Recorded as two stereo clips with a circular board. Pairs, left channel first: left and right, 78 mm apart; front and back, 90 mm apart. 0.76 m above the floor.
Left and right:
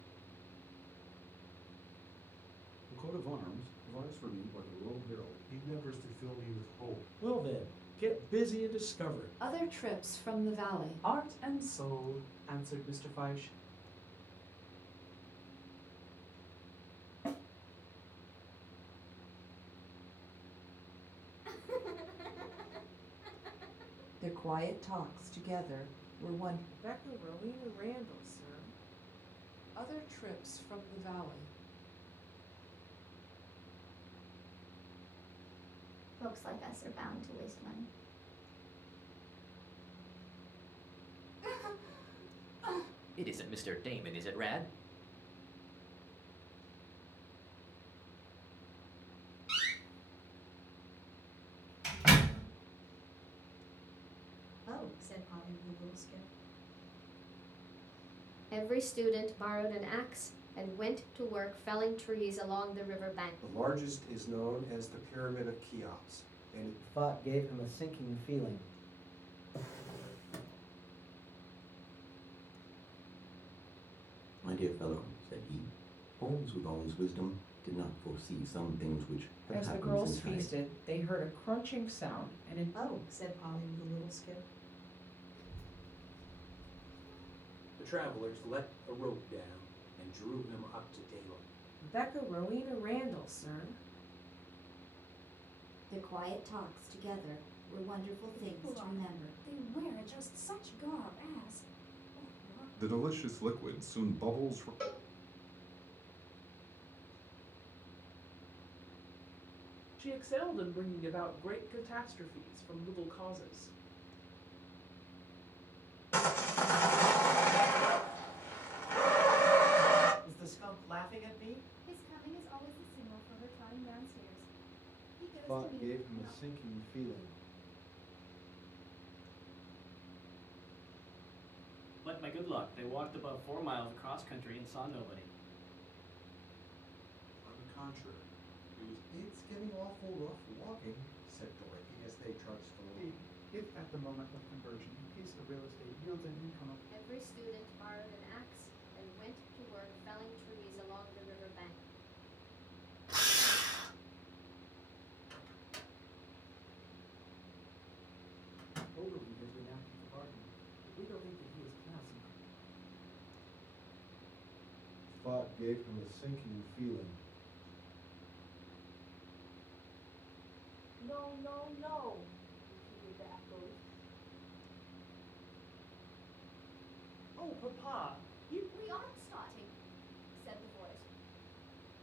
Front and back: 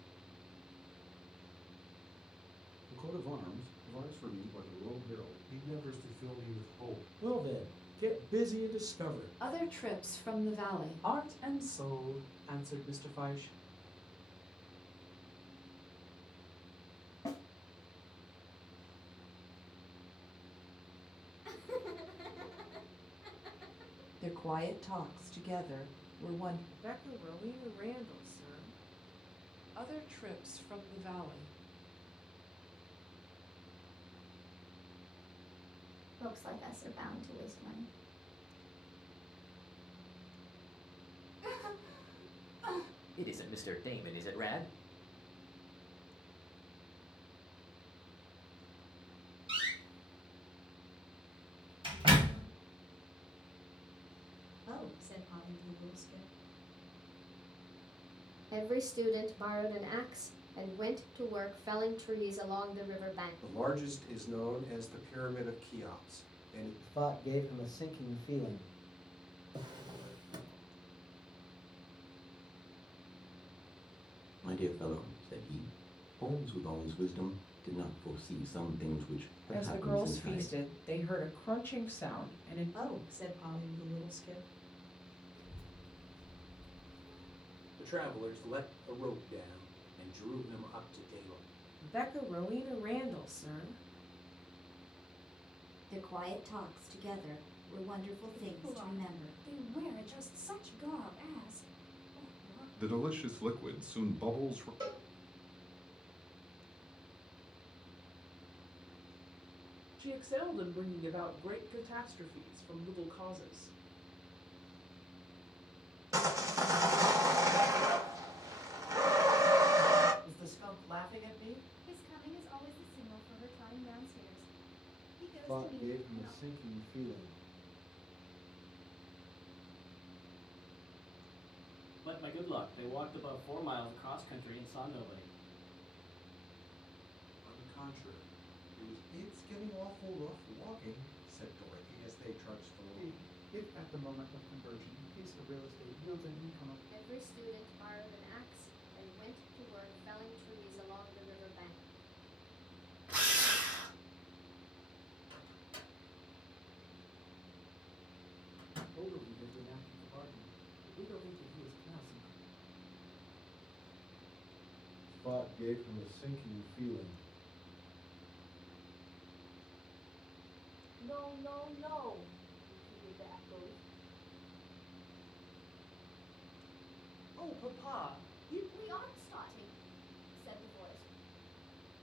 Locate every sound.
2.9 s a man speaking: 155° left, 0.6 m; by 5.4 s 95° right, 1.2 m
5.5 s a man speaking: 165° left, 1.5 m
7.2 s a man speaking: 165° left, 0.6 m
9.4 s a woman speaking: 50° left, 0.6 m
11.0 s a woman speaking: 150° right, 1.3 m
17.2 s a snare drum: 35° left, 0.8 m
21.4 s laughter: 95° left, 1.0 m
24.2 s a woman speaking: 85° right, 0.6 m
26.7 s a woman speaking: 120° right, 0.7 m
29.8 s a woman speaking: 100° left, 0.6 m
36.2 s a woman speaking: 165° left, 1.3 m
41.4 s a gasp: 125° right, 1.2 m
43.2 s a man speaking: straight ahead, 0.5 m
49.5 s a door slam: 175° right, 1.3 m
54.7 s a woman speaking: 165° right, 1.3 m
58.5 s a woman speaking: 175° left, 0.7 m
63.4 s a man speaking: 85° right, 1.0 m
66.8 s a man speaking: 30° left, 0.7 m
69.5 s a drawer: 140° left, 0.5 m
74.4 s a man speaking: 55° left, 0.7 m
79.5 s a woman speaking: 45° left, 0.8 m
82.7 s a woman speaking: 120° left, 1.2 m
85.3 s a child speaking: 145° right, 1.0 m
87.8 s a man speaking: 170° left, 0.9 m
91.8 s a woman speaking: 85° left, 0.5 m
95.9 s a woman speaking: 100° right, 1.6 m
98.3 s a woman speaking: 100° left, 1.0 m
102.8 s a man speaking: 110° right, 0.5 m
104.8 s a cowbell: 175° left, 1.6 m
110.0 s a woman speaking: 160° left, 0.9 m
116.1 s sawing: 140° left, 0.5 m
120.2 s a man speaking: 170° left, 1.5 m
121.9 s a woman speaking: 80° right, 1.2 m
125.3 s a man speaking: 170° left, 0.5 m
132.0 s a man speaking: straight ahead, 0.9 m
137.4 s a man speaking: 50° right, 0.9 m
139.1 s a man speaking: 100° left, 1.4 m
142.9 s a man speaking: 150° right, 1.1 m
146.9 s a woman speaking: 160° left, 1.4 m
153.1 s a drill: 110° right, 0.9 m
155.3 s a microwave: 175° left, 1.5 m
158.9 s a man speaking: 45° left, 0.9 m
165.1 s a man speaking: 70° right, 1.0 m
171.0 s a woman speaking: 145° right, 1.3 m
177.4 s a woman speaking: 40° left, 0.6 m
178.7 s a woman speaking: 40° right, 1.0 m